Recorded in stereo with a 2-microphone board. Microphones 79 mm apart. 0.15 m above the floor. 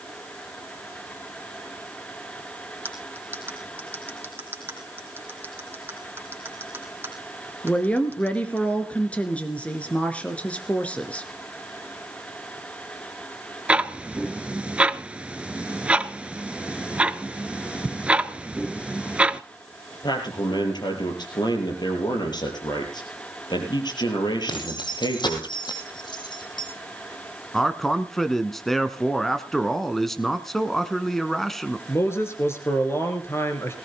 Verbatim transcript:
William, ready for all contingencies, marshalled his forces. Practical men tried to explain that there were no such rights, that each generation had to pay for its... Our confidence, therefore, after all, is not so utterly irrational. Moses was for a long time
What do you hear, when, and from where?
2.9 s cutlery clinking: 30° right (ahead or behind), 3 m
7.6 s a woman speaking: 15° left (ahead or behind), 2 m
13.7 s ticking: 15° right (ahead or behind), 0.5 m
20.0 s a man speaking: 65° left (ahead or behind), 4 m
24.5 s keys jangling: 70° left (ahead or behind), 3 m
27.5 s a man speaking: 5° left (ahead or behind), 1.2 m
31.9 s a man speaking: 35° left (ahead or behind), 3 m